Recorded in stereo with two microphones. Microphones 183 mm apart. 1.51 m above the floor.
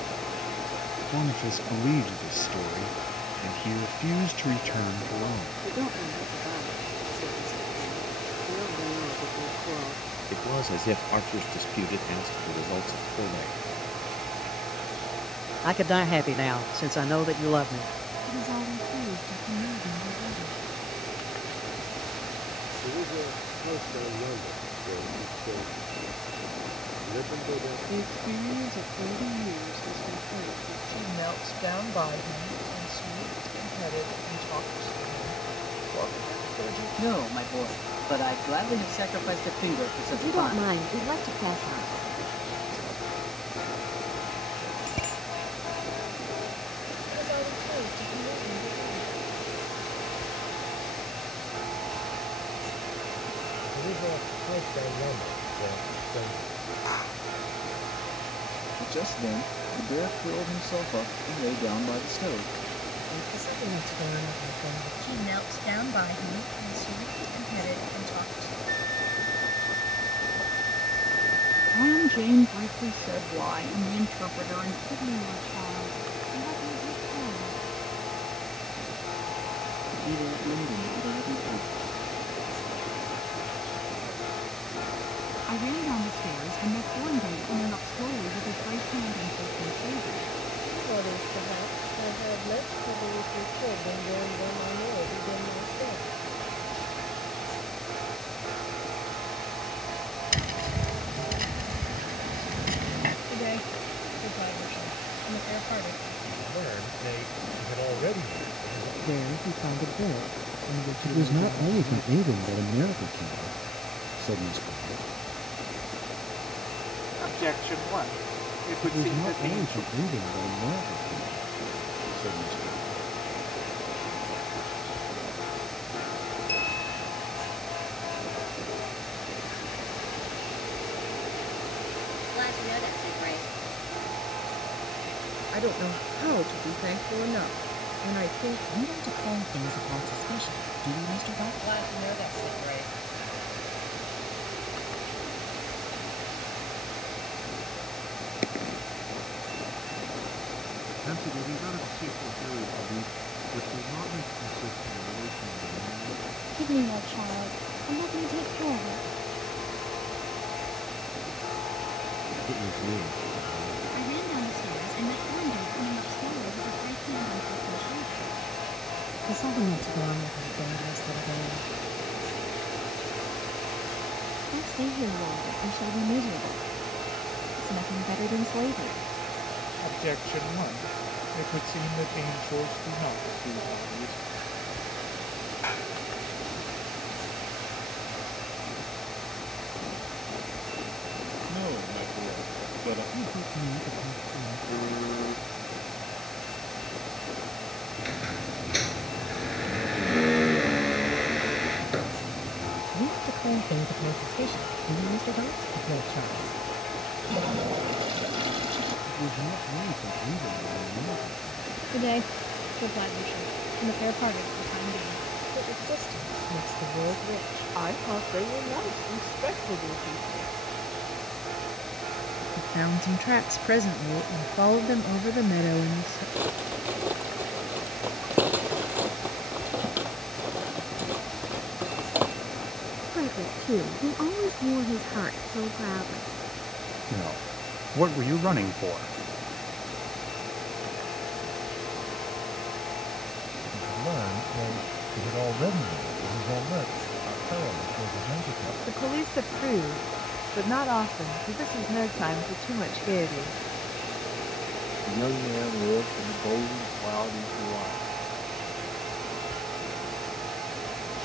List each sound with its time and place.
1.1 s a man speaking: 45° left (ahead or behind)
5.6 s a woman speaking: 20° right (ahead or behind)
10.3 s a man speaking: 50° left (ahead or behind)
15.6 s a man speaking: 5° right (ahead or behind)
18.3 s a woman speaking: 35° right (ahead or behind)
22.8 s a man speaking: 80° right
27.9 s a woman speaking: 70° right (ahead or behind)
30.9 s a woman speaking: 25° left (ahead or behind)
37.0 s a man speaking: 15° left (ahead or behind)
40.1 s a woman speaking: 20° right (ahead or behind)
44.9 s a bicycle bell: 40° left (ahead or behind)
47.1 s a woman speaking: 70° right (ahead or behind)
53.7 s a man speaking: 80° left
56.9 s a clap: 20° left (ahead or behind)
58.8 s a man speaking: 30° left (ahead or behind)
63.3 s a woman speaking: 65° right (ahead or behind)
65.0 s a woman speaking: 85° left
68.7 s a flute: 15° left (ahead or behind)
71.7 s a woman speaking: 10° right (ahead or behind)
74.9 s a woman speaking: 5° left (ahead or behind)
80.0 s a man speaking: 65° right (ahead or behind)
85.5 s a woman speaking: 15° left (ahead or behind)
90.7 s a woman speaking: 65° left (ahead or behind)
100.3 s tapping: 50° right (ahead or behind)
103.3 s a woman speaking: 55° left (ahead or behind)
106.2 s a man speaking: 60° left (ahead or behind)
109.0 s a woman speaking: 55° left (ahead or behind)
111.0 s a man speaking: 60° right (ahead or behind)
117.2 s a man speaking: 10° left (ahead or behind)
118.8 s a man speaking: 25° right (ahead or behind)
126.5 s a clink: 10° left (ahead or behind)
132.3 s a woman speaking: 70° left (ahead or behind)
135.5 s a woman speaking: 75° right (ahead or behind)
138.7 s a woman speaking: 30° right (ahead or behind)
141.6 s a woman speaking: 50° left (ahead or behind)
148.4 s a dropped coin: 55° left (ahead or behind)
151.0 s a man speaking: 10° right (ahead or behind)
156.6 s a woman speaking: 35° right (ahead or behind)
162.5 s a man speaking: 20° right (ahead or behind)
163.9 s a woman speaking: 80° left
169.3 s a woman speaking: 30° left (ahead or behind)
174.5 s a woman speaking: 40° right (ahead or behind)
179.8 s a man speaking: 50° left (ahead or behind)
185.6 s a clap: 10° left (ahead or behind)
191.5 s a man speaking: 60° right (ahead or behind)
193.1 s a man speaking: 85° left
194.7 s typing on a keyboard: 55° left (ahead or behind)
198.0 s a squeak: centre (ahead or behind)
202.9 s a woman speaking: 75° left (ahead or behind)
207.2 s a toilet flushing: 30° right (ahead or behind)
209.1 s a man speaking: 65° left (ahead or behind)
211.9 s a woman speaking: 40° left (ahead or behind)
215.5 s a woman speaking: 60° right (ahead or behind)
217.8 s a woman speaking: 10° right (ahead or behind)
222.6 s a woman speaking: 70° left (ahead or behind)
226.3 s a drawer: 10° right (ahead or behind)
233.1 s a woman speaking: 10° right (ahead or behind)
237.1 s a man speaking: 15° right (ahead or behind)
243.7 s a man speaking: 20° right (ahead or behind)
248.9 s a woman speaking: 5° left (ahead or behind)
255.1 s a man speaking: 20° left (ahead or behind)